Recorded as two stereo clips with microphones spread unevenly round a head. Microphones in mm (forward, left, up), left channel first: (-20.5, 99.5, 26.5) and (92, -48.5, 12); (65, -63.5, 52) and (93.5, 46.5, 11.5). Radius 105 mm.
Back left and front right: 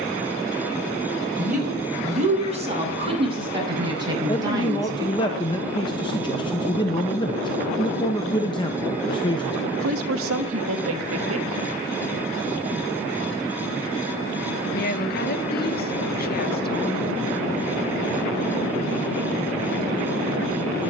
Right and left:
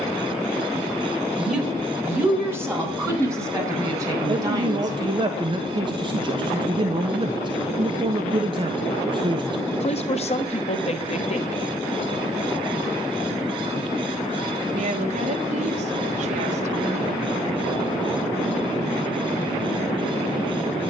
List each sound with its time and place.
1.4 s a woman speaking: 5° right, 8 m; by 5.1 s 20° left, 10 m
4.3 s a man speaking: 60° left, 1.4 m
9.7 s a woman speaking: 75° right, 1.4 m
14.7 s a woman speaking: 90° left, 1.9 m